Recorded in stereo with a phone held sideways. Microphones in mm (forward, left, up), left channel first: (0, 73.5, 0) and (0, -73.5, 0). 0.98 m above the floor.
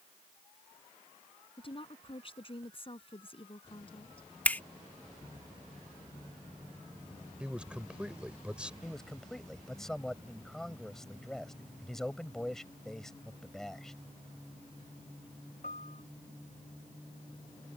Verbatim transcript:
We do not reproach the dream itself for this evil content. He was completely, but... He was completely, but somewhat incongruously dressed, and his open, boyish face looked abashed.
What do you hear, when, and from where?
1.6 s a woman speaking: 40° left (ahead or behind)
4.5 s a finger snap: 10° left (ahead or behind)
7.4 s a man speaking: 5° right (ahead or behind)
8.8 s a man speaking: 5° left (ahead or behind)
15.6 s a piano: 65° left (ahead or behind)